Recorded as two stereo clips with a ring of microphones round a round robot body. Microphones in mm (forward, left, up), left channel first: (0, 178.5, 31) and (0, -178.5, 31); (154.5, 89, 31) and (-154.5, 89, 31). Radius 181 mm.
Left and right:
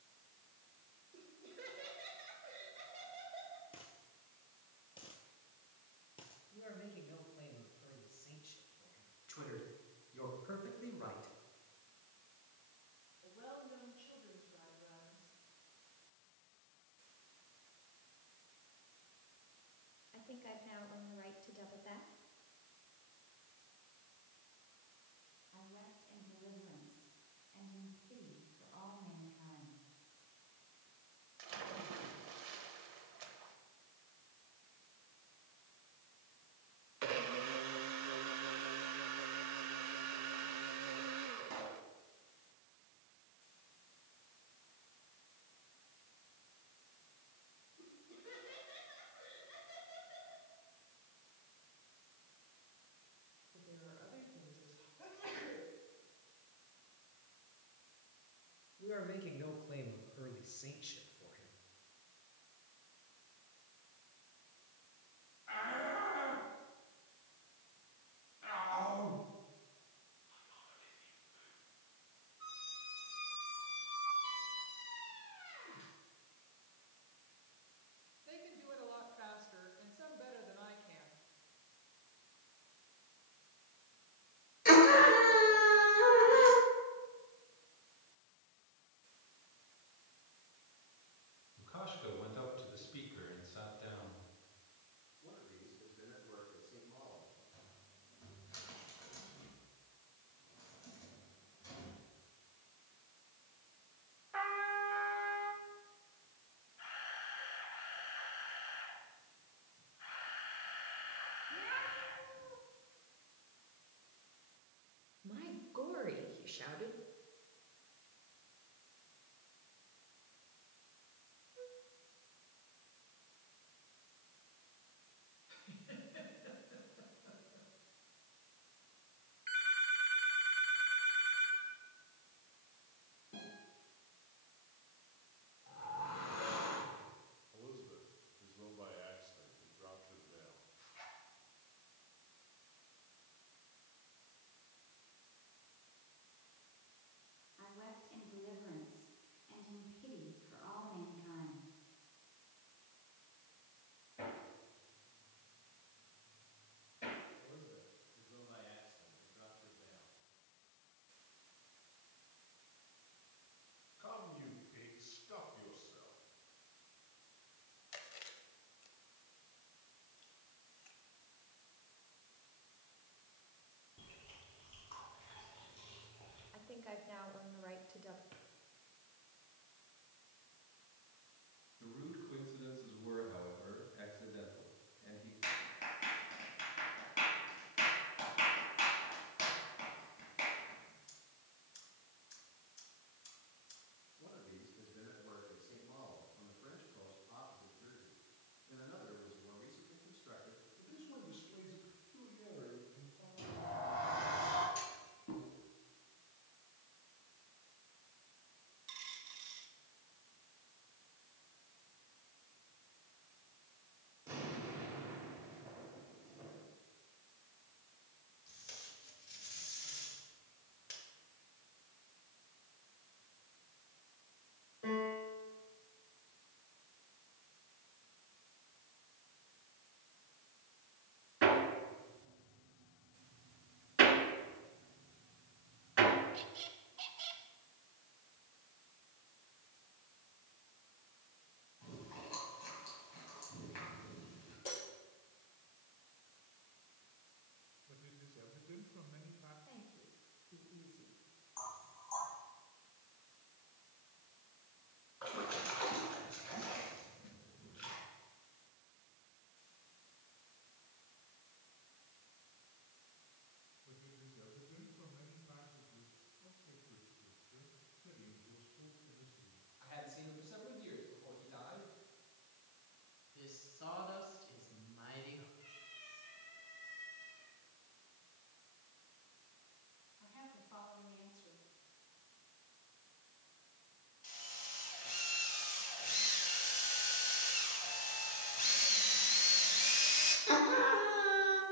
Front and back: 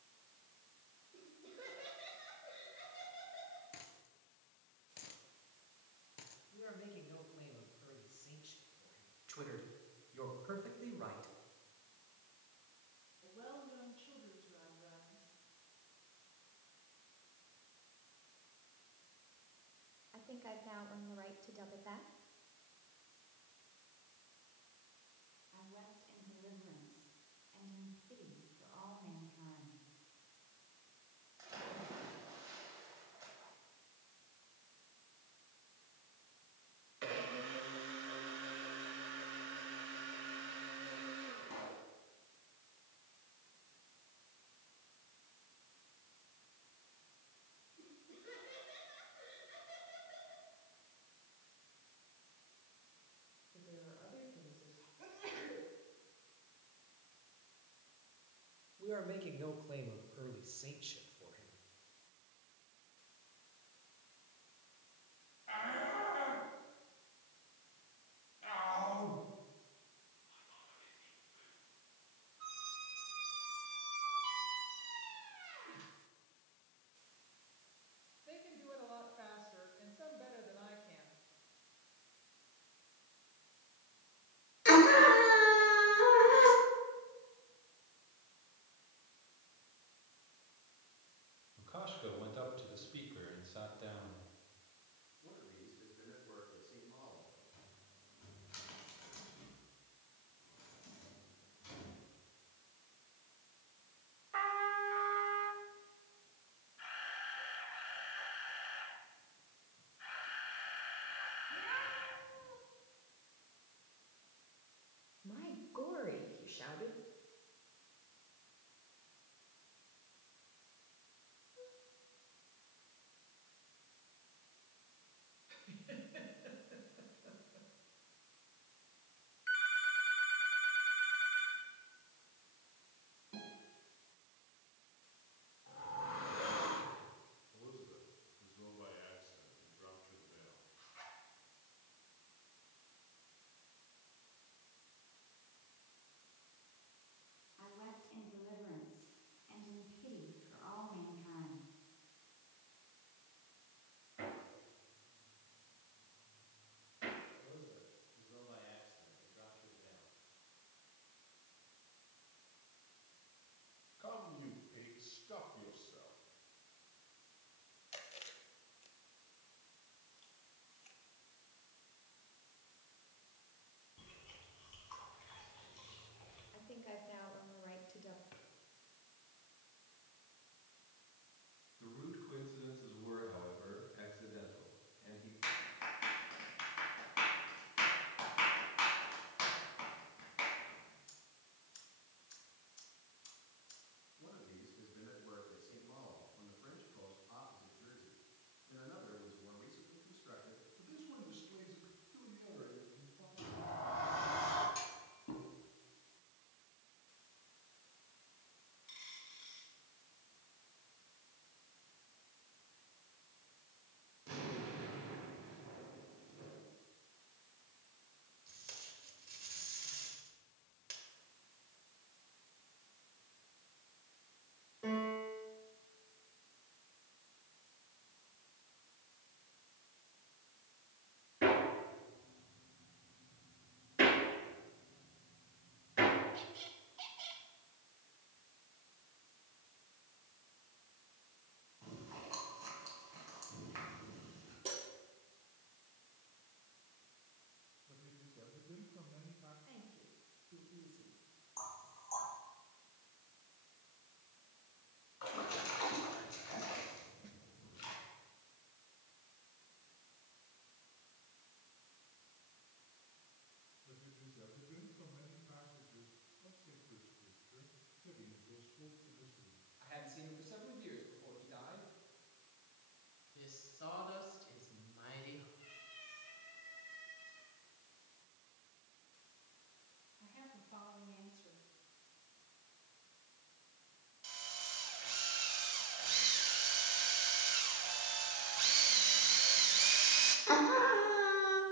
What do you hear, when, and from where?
1.1 s laughter: 135° right, 1.7 m; by 3.6 s 15° right, 2 m
3.7 s a dropped coin: 15° left, 0.7 m
6.5 s a man speaking: 30° left, 1.4 m
9.3 s a man speaking: 140° left, 1.8 m
13.2 s a woman speaking: 100° left, 3.5 m
20.1 s a woman speaking: 115° left, 0.9 m
25.5 s a woman speaking: 135° left, 1.5 m
31.4 s a splash: 100° right, 1.0 m
37.0 s a blender: 130° right, 0.5 m
41.5 s a pop: 45° right, 1.0 m
47.8 s laughter: 55° left, 3.5 m
53.5 s a woman speaking: 80° right, 1.5 m
55.0 s a sneeze: 175° left, 2 m
58.8 s a man speaking: 120° left, 1.0 m
65.5 s a shout: 65° left, 2.5 m
70.3 s whispering: 40° left, 1.1 m
72.4 s a squeak: 150° left, 1.2 m
78.3 s a woman speaking: 95° right, 1.2 m
84.7 s a scream: 35° left, 1.6 m
91.6 s a man speaking: 110° left, 2 m
95.2 s a man speaking: 40° left, 3.5 m
97.5 s a cupboard door: 10° left, 2.5 m
104.3 s a trumpet: 175° right, 0.8 m
106.8 s a camera shutter: 45° left, 0.9 m
111.5 s a cat meowing: 150° right, 1.2 m
115.2 s a woman speaking: 70° right, 1.0 m
121.6 s a flute: 50° right, 0.6 m
125.5 s a giggle: 130° left, 1.8 m
129.5 s a phone ringing: 25° right, 1.3 m
133.3 s a guitar: 145° left, 3 m
135.7 s a whoosh: 45° left, 0.9 m
137.5 s a man speaking: 15° right, 1.4 m
140.8 s a zipper: 80° left, 4 m
147.6 s a woman speaking: 35° left, 4 m
154.2 s hammering: 160° left, 2 m
157.4 s a man speaking: 45° left, 2 m
164.0 s a man speaking: 70° left, 1.7 m
167.9 s chewing: 70° left, 0.8 m
174.0 s chewing: 15° left, 2.5 m
176.5 s a woman speaking: 10° right, 0.8 m
178.3 s a drawer: 15° right, 0.9 m
181.8 s a man speaking: 40° left, 2 m
185.4 s a clap: 20° left, 2.5 m
191.1 s ticking: 40° left, 1.4 m
194.2 s a man speaking: 40° left, 2.5 m
200.8 s a man speaking: 145° left, 2.5 m
203.4 s a sliding door: 35° left, 1.9 m
204.8 s a clunk: 40° left, 1.1 m
208.9 s a dropped coin: 60° right, 0.9 m
214.3 s an explosion: 170° right, 1.7 m
218.5 s tape being pulled: 135° left, 1.3 m
224.8 s a piano: 85° left, 4 m
231.4 s hammering: 115° right, 1.4 m
236.3 s a squeak: 145° right, 0.5 m
241.8 s chewing: 100° left, 3 m
244.7 s breaking glass: 110° left, 3 m
247.9 s a man speaking: 105° right, 1.1 m
249.7 s a woman speaking: 165° left, 1.3 m
251.6 s knocking: 70° left, 2 m
255.2 s a splash: 5° left, 2 m
257.2 s a snare drum: 130° left, 0.7 m
263.8 s a man speaking: 45° left, 2.5 m
269.8 s a man speaking: 125° left, 3 m
273.4 s a woman speaking: 45° left, 1.7 m
275.6 s a cat meowing: 45° left, 4 m
280.2 s a woman speaking: 65° left, 3 m
284.2 s a drill: 160° left, 1.1 m
290.5 s a scream: 60° left, 1.0 m